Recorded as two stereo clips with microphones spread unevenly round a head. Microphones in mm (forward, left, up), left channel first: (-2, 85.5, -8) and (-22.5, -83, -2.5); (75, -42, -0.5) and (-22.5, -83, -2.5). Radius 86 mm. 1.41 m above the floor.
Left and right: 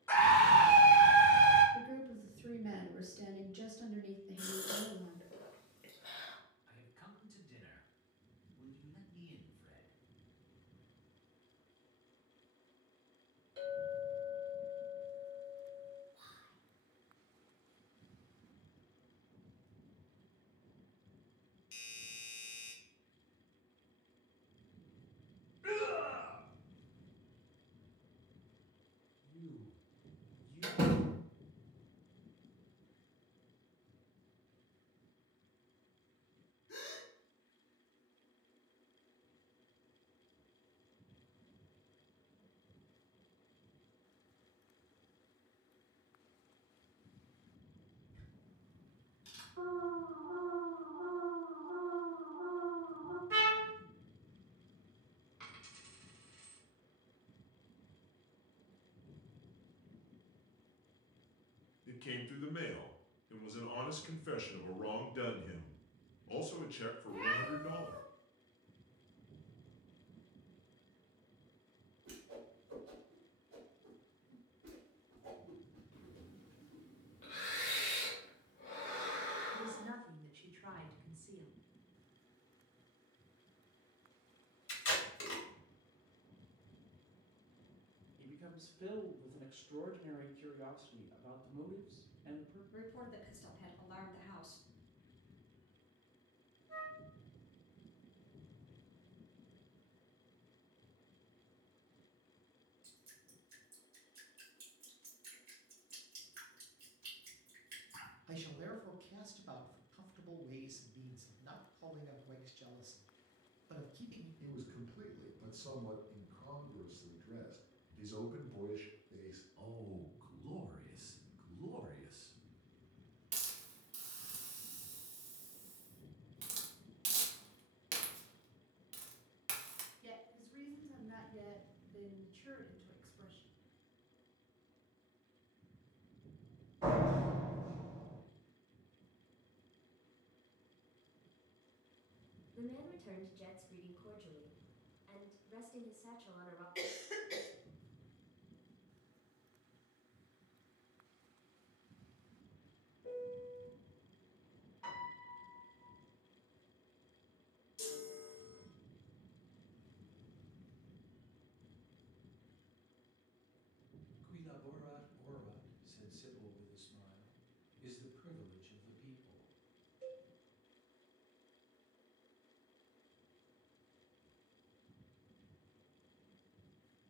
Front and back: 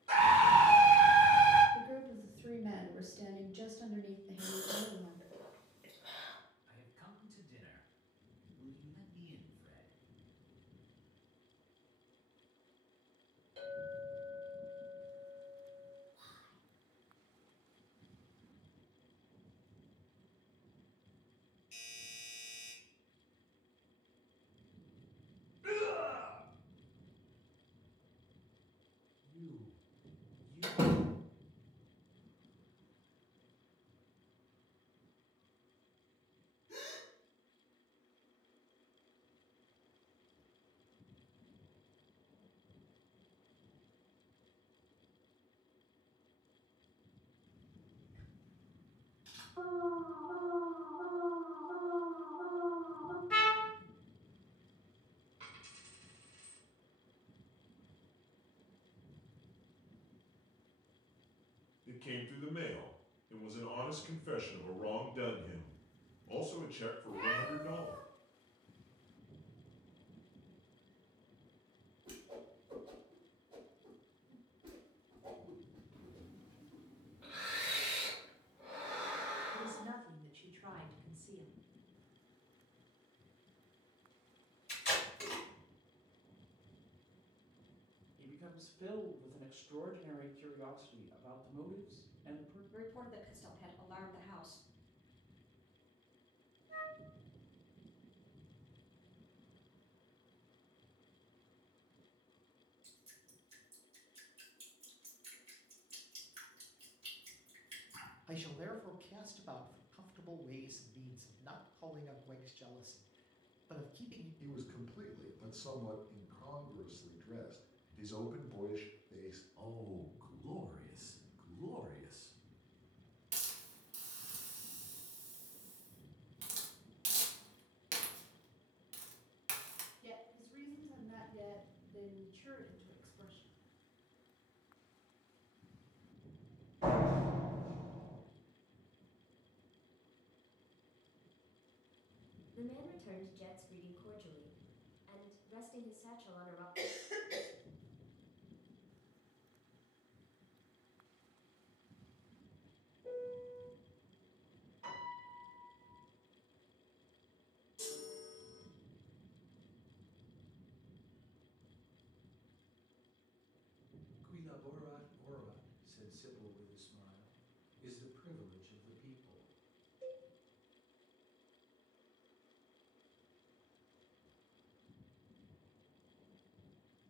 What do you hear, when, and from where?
0.1 s a scream: 160° left, 0.6 m; by 1.6 s 175° right, 1.7 m
1.7 s a woman speaking: 145° right, 1.1 m
4.4 s a gasp: 120° left, 0.7 m
6.7 s a man speaking: 170° left, 1.4 m
13.6 s a clink: 150° right, 1.3 m
16.1 s whispering: 155° right, 1.0 m
21.7 s a doorbell: 70° left, 0.6 m
25.6 s a scream: 175° right, 1.4 m
29.2 s a man speaking: 125° left, 0.6 m
30.6 s a door slam: 130° right, 1.4 m
36.7 s a gasp: 55° left, 0.5 m
48.1 s ticking: 130° left, 1.2 m
49.6 s an alarm: 80° right, 0.7 m
53.3 s a trumpet: 45° right, 0.6 m
55.4 s a dropped coin: 170° left, 1.2 m
61.9 s a man speaking: 60° left, 0.5 m
67.1 s a cat meowing: 5° right, 0.8 m
72.0 s a whoosh: 115° right, 0.9 m
75.9 s breathing: 120° left, 0.7 m
79.5 s a woman speaking: 125° right, 0.9 m
84.7 s tape being pulled: 70° left, 0.8 m
88.2 s a woman speaking: 140° right, 1.1 m
92.7 s a woman speaking: 105° left, 0.6 m
96.7 s a flute: 145° right, 1.9 m
102.8 s dripping: 135° right, 1.2 m
108.3 s a man speaking: 80° right, 0.6 m
114.4 s a man speaking: 60° right, 0.9 m
119.6 s a man speaking: 95° right, 0.9 m
123.3 s a hiss: 150° right, 0.6 m
130.0 s a woman speaking: 140° right, 1.7 m
136.8 s a door slam: 160° right, 1.5 m
142.5 s a woman speaking: 10° right, 0.5 m
146.8 s a cough: 170° left, 1.5 m
153.0 s a piano: 110° left, 0.6 m
154.8 s a piano: 170° left, 1.4 m
157.8 s a chime: 80° left, 0.6 m
164.2 s a man speaking: 175° left, 1.6 m
170.0 s a cowbell: 130° right, 1.9 m